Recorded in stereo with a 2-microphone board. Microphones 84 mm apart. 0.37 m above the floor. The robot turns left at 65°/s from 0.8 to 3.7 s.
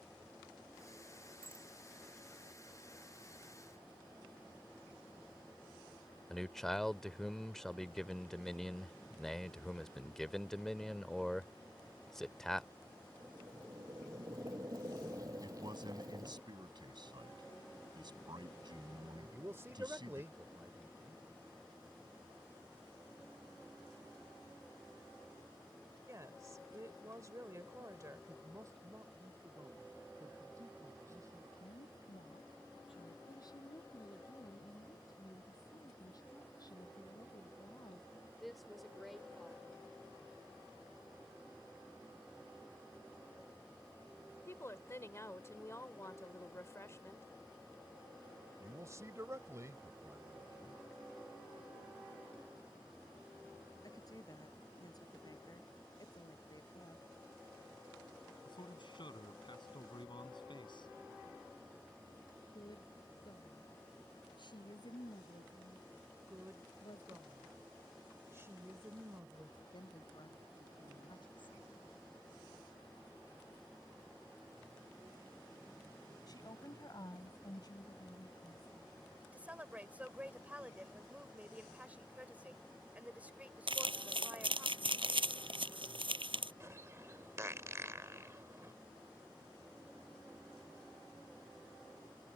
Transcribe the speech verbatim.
A new child to whom shall be given dominion, nay, to whom has been given dominion, or is it tap? It was an inspiriting sight, this bright June. You will see directly. See yes, it was really a corridor. It must not be forgotten. The particular position cannot not transmission looking again and listening to some construction of the living alive. This was a great part. People are thinning out, and we all want a little refreshment. You will see directly. I could do that, answered the baker. It's only three o'clock. A sort of shudder passed over Yvonne's face. Good God. She is in love with him. Good was gone. She is in love with Gundendra. She opened her eyes and drew the baby closer. To celebrate so great a paladin has moved me the impassioned courtesy and the discreet discourses of my accomplishments.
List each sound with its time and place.
1.4 s a bicycle bell: 80° right; by 1.7 s 75° right (ahead or behind)
6.3 s a man speaking: 5° left (ahead or behind)
13.2 s boiling: 45° right (ahead or behind)
15.4 s a man speaking: 60° right (ahead or behind)
19.3 s a man speaking: 30° right (ahead or behind)
26.1 s a woman speaking: 35° right (ahead or behind)
28.3 s a man speaking: 35° right (ahead or behind)
31.6 s a woman speaking: 80° left
33.3 s a woman speaking: 45° left (ahead or behind)
38.4 s a woman speaking: centre (ahead or behind)
44.5 s a woman speaking: 30° left (ahead or behind)
48.6 s a man speaking: 35° right (ahead or behind)
53.8 s a woman speaking: 45° left (ahead or behind)
58.5 s a man speaking: 65° left (ahead or behind)
62.5 s a woman speaking: 60° left (ahead or behind)
66.3 s a woman speaking: 30° right (ahead or behind)
69.7 s a woman speaking: 60° left (ahead or behind)
76.3 s a woman speaking: 50° left (ahead or behind)
79.3 s a woman speaking: 15° right (ahead or behind)
83.7 s crumpling: 80° right
86.6 s a bird: 30° right (ahead or behind)